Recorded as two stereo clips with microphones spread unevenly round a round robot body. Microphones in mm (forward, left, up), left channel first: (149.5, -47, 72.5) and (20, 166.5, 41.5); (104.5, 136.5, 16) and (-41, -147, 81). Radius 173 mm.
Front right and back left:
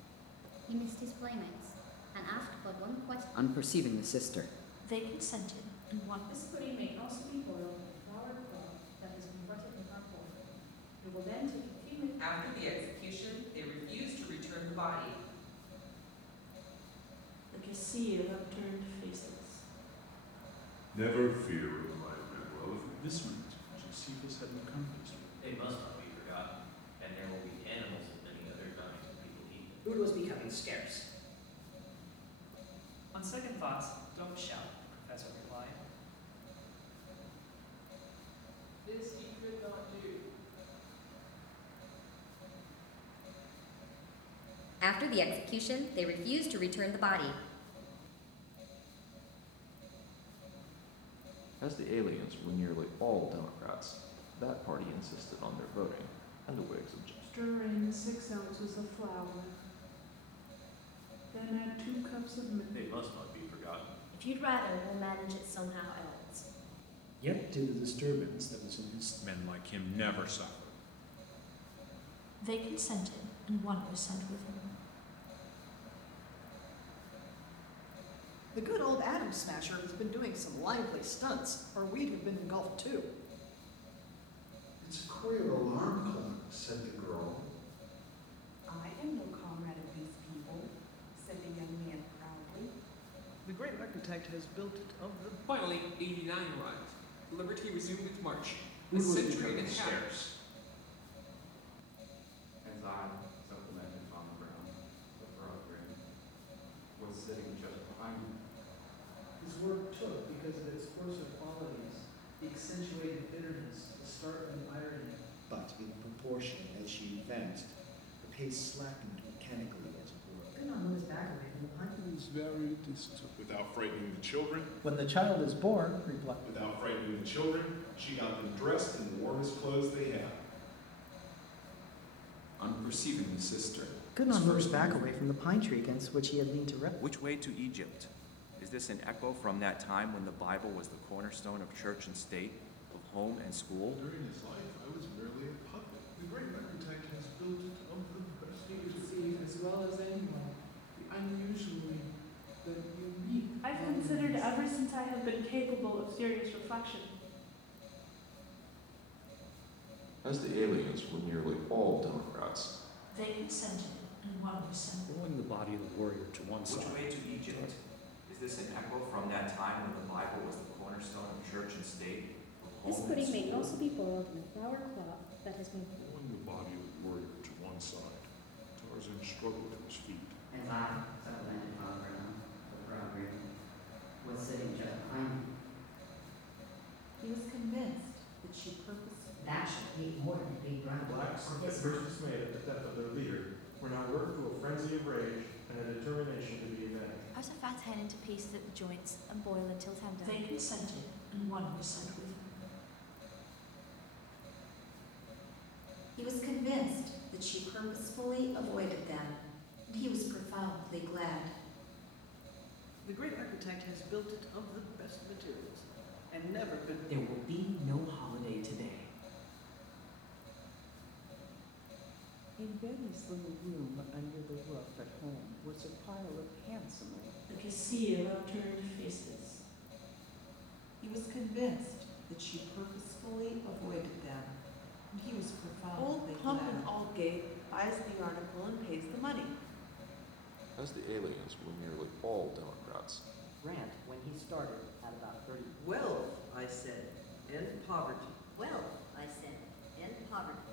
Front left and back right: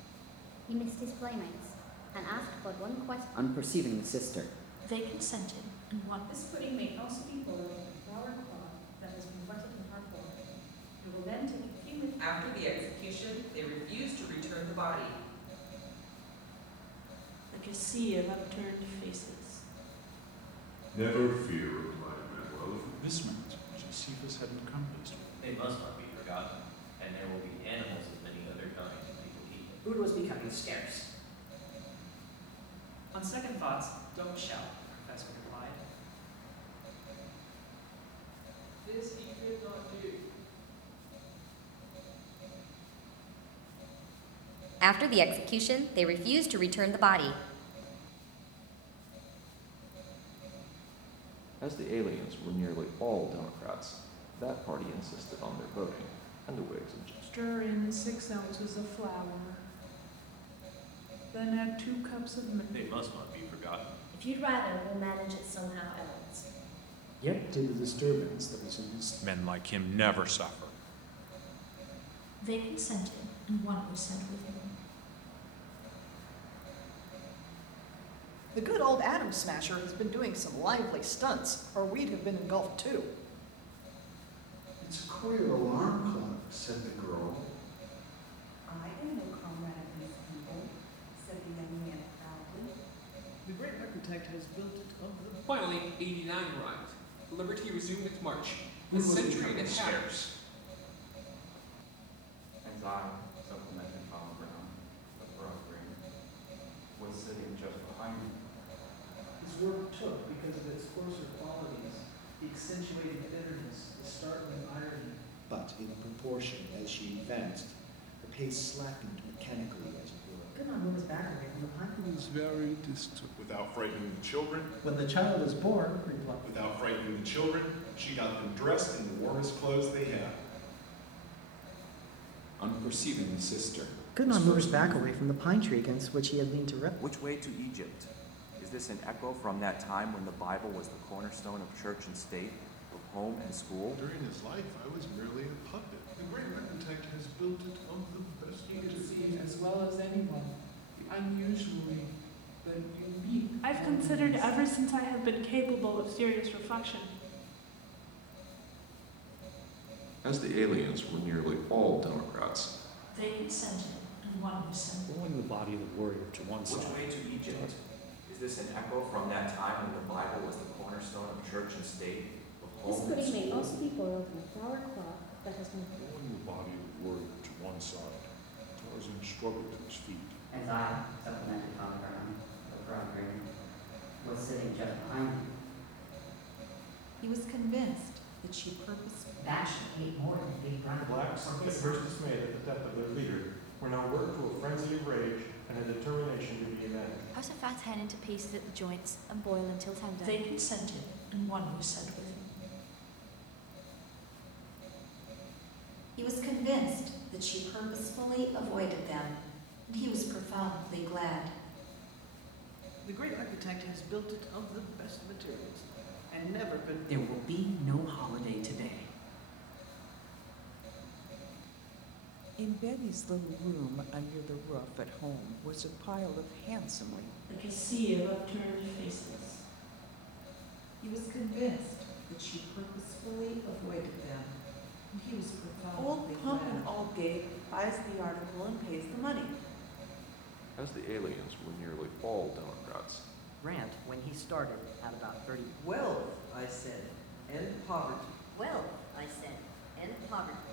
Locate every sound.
0.7 s a woman speaking: 150° left, 0.9 m
3.4 s a man speaking: 30° right, 0.5 m
4.8 s a woman speaking: 65° right, 1.1 m
6.3 s a woman speaking: 90° right, 3.5 m
12.2 s a woman speaking: 75° right, 4.5 m
17.5 s a woman speaking: 115° right, 1.7 m
20.9 s a man speaking: 10° right, 4.5 m
23.0 s a man speaking: 105° right, 1.2 m
25.4 s a man speaking: 100° right, 5 m
29.9 s a man speaking: 20° right, 3.5 m
33.1 s a man speaking: 65° right, 2 m
38.9 s a woman speaking: 85° right, 4.5 m
44.8 s a woman speaking: 105° right, 0.6 m
51.6 s a man speaking: 25° right, 0.6 m
57.2 s a woman speaking: 130° right, 1.6 m
62.7 s a man speaking: 145° right, 1.2 m
64.1 s a woman speaking: 45° right, 2.0 m
67.2 s a man speaking: 155° left, 0.9 m
69.2 s a man speaking: 110° right, 0.6 m
72.4 s a woman speaking: 15° left, 1.7 m
78.5 s a woman speaking: 95° right, 0.9 m
84.8 s a man speaking: 60° right, 4.5 m
88.7 s a woman speaking: 20° right, 4.5 m
93.5 s a man speaking: 35° left, 0.9 m
95.5 s a man speaking: 40° right, 1.9 m
98.9 s a man speaking: 110° right, 2 m
102.6 s a man speaking: 80° right, 5 m
109.4 s a man speaking: 85° right, 2 m
115.5 s a man speaking: 165° left, 0.9 m
120.5 s a man speaking: 90° right, 2.5 m
122.0 s a woman speaking: 120° right, 0.5 m
123.4 s a man speaking: 10° right, 1.1 m
124.8 s a man speaking: 25° left, 1.0 m
126.4 s a man speaking: 115° right, 3 m
132.6 s a man speaking: 45° right, 1.4 m
134.2 s a man speaking: 65° right, 0.7 m
137.0 s a man speaking: 10° right, 0.6 m
144.0 s a man speaking: 130° right, 1.2 m
146.2 s a man speaking: 120° right, 2.5 m
148.7 s a woman speaking: 110° right, 2.5 m
153.6 s a woman speaking: 160° right, 1.1 m
160.2 s a man speaking: 175° right, 1.0 m
163.1 s a woman speaking: 65° right, 3 m
165.1 s a man speaking: 50° right, 0.7 m
166.7 s a man speaking: 40° right, 3 m
172.9 s a woman speaking: straight ahead, 0.8 m
176.0 s a man speaking: 40° right, 1.2 m
180.5 s a man speaking: 95° right, 4.5 m
187.2 s a woman speaking: 160° right, 0.7 m
189.4 s a woman speaking: 100° right, 3 m
191.0 s a man speaking: 95° right, 1.5 m
197.3 s a woman speaking: 75° right, 0.7 m
200.2 s a woman speaking: 140° right, 1.4 m
206.2 s a woman speaking: 90° right, 3 m
213.1 s a man speaking: 80° right, 1.5 m
217.1 s a woman speaking: 175° right, 1.1 m
222.6 s a woman speaking: 155° right, 0.5 m
227.5 s a woman speaking: 5° right, 4.5 m
231.0 s a woman speaking: 5° left, 2 m
236.0 s a woman speaking: 35° right, 1.4 m
240.8 s a man speaking: 110° left, 0.6 m
243.6 s a man speaking: 170° right, 0.6 m
245.8 s a woman speaking: 15° right, 2 m
248.5 s a woman speaking: 90° right, 1.6 m